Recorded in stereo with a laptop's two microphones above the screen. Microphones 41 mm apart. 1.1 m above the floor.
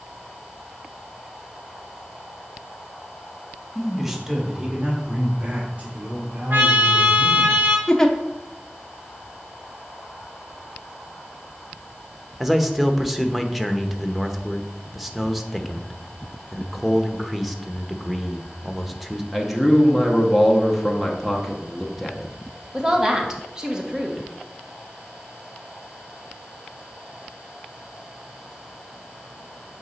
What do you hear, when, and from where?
3.8 s a man speaking: centre (ahead or behind), 1.5 m; by 7.5 s 50° right (ahead or behind), 3 m
6.5 s a trumpet: 60° right (ahead or behind), 1.6 m
7.9 s a giggle: 10° left (ahead or behind), 0.7 m
12.4 s a man speaking: 5° right (ahead or behind), 0.9 m
19.3 s a man speaking: 5° right (ahead or behind), 0.9 m
22.7 s a woman speaking: 15° right (ahead or behind), 0.9 m